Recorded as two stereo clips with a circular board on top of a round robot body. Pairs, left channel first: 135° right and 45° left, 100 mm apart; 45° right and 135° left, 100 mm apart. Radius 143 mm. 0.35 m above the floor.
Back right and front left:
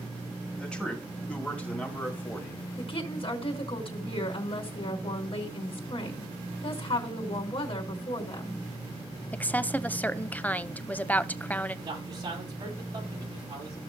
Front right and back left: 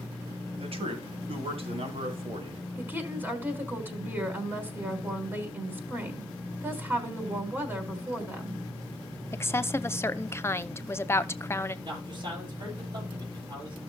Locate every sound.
0.6 s a man speaking: 145° left, 3.5 m; by 2.6 s 150° left, 5 m
2.8 s a woman speaking: 160° right, 3.5 m
9.3 s a woman speaking: 75° right, 1.1 m
11.8 s a man speaking: 90° left, 10 m